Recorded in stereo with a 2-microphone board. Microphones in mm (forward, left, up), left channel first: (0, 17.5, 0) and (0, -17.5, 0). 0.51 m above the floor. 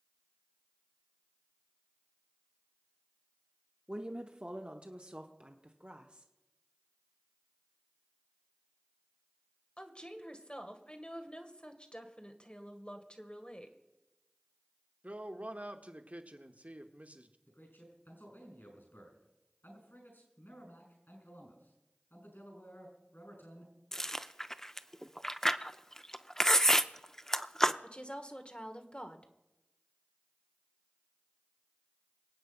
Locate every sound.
3.9 s a woman speaking: 25° right (ahead or behind), 0.9 m; by 6.3 s 35° right (ahead or behind), 1.6 m
9.8 s a woman speaking: 30° left (ahead or behind), 1.8 m
15.0 s a man speaking: 45° right (ahead or behind), 1.1 m
17.5 s a man speaking: 80° left, 6 m
23.9 s chewing: 15° left (ahead or behind), 0.5 m
27.8 s a woman speaking: 30° left (ahead or behind), 1.5 m